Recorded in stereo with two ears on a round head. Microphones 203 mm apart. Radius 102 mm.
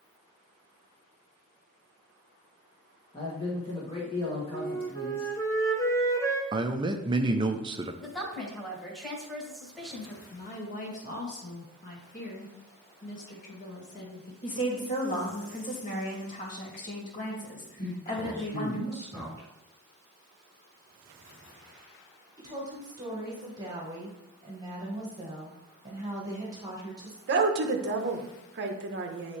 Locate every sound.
3.1 s a man speaking: 25° left (ahead or behind), 1.2 m
4.5 s a flute: 15° left (ahead or behind), 0.9 m
6.5 s a man speaking: 20° right (ahead or behind), 0.6 m
8.0 s a woman speaking: centre (ahead or behind), 2 m
10.3 s a woman speaking: 35° left (ahead or behind), 1.9 m
14.4 s a woman speaking: 35° left (ahead or behind), 2 m
17.8 s a man speaking: 15° left (ahead or behind), 2.5 m
22.4 s a woman speaking: 15° right (ahead or behind), 1.5 m
27.3 s a woman speaking: 50° right (ahead or behind), 1.1 m